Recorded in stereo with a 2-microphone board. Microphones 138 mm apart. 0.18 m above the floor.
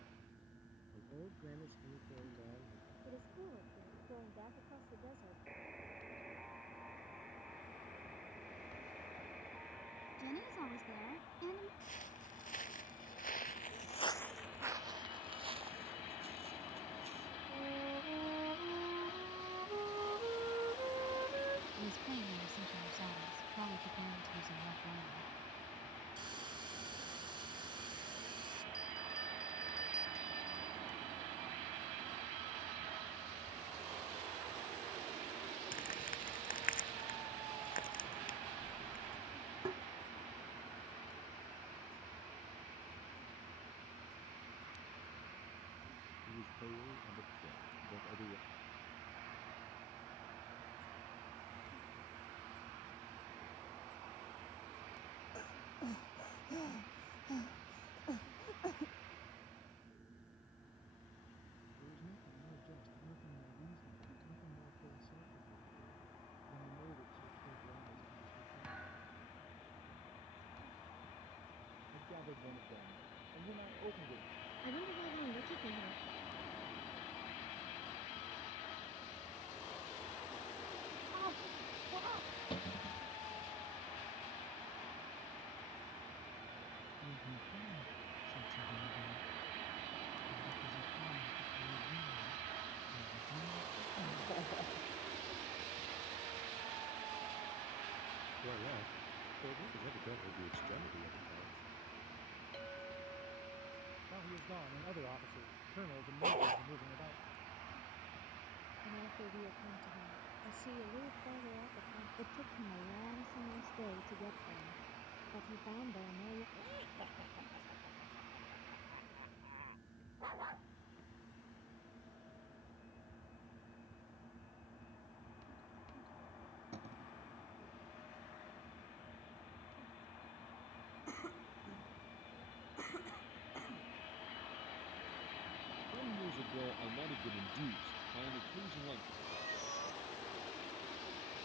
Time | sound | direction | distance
0.9 | a man speaking | 10° right (ahead or behind) | ?
3.0 | a woman speaking | 35° right (ahead or behind) | ?
5.5 | a buzzer | 5° right (ahead or behind) | ?
10.2 | a woman speaking | 25° left (ahead or behind) | ?
11.8 | footsteps | 70° left (ahead or behind) | ?
17.5 | a flute | 30° right (ahead or behind) | ?
21.8 | a woman speaking | 35° right (ahead or behind) | ?
26.2 | a hiss | 35° right (ahead or behind) | ?
28.7 | a bell | 25° left (ahead or behind) | ?
35.7 | crumpling | 90° left | ?
39.6 | tapping | 35° right (ahead or behind) | ?
46.3 | a man speaking | 20° left (ahead or behind) | ?
55.4 | breathing | 30° left (ahead or behind) | ?
61.8 | a man speaking | 40° left (ahead or behind) | ?
68.6 | a thud | 5° right (ahead or behind) | ?
71.9 | a man speaking | 70° right (ahead or behind) | ?
74.6 | a woman speaking | 55° left (ahead or behind) | ?
81.0 | a scream | 35° right (ahead or behind) | ?
82.5 | a cupboard door | 40° left (ahead or behind) | ?
87.0 | a woman speaking | centre (ahead or behind) | ?
94.0 | laughter | 40° left (ahead or behind) | ?
98.4 | a man speaking | 55° right (ahead or behind) | ?
100.5 | a thud | 90° right | ?
102.5 | a clink | 10° left (ahead or behind) | ?
104.1 | a man speaking | 30° right (ahead or behind) | ?
106.2 | a dog barking | 75° right (ahead or behind) | ?
108.8 | a woman speaking | 75° right (ahead or behind) | ?
112.2 | a woman speaking | 30° left (ahead or behind) | ?
116.5 | laughter | 40° right (ahead or behind) | ?
120.2 | a dog barking | 30° right (ahead or behind) | ?
126.7 | a cupboard door | 50° right (ahead or behind) | ?
131.1 | a cough | 20° left (ahead or behind) | ?
135.9 | a man speaking | 50° right (ahead or behind) | ?
139.2 | a cat meowing | 60° left (ahead or behind) | ?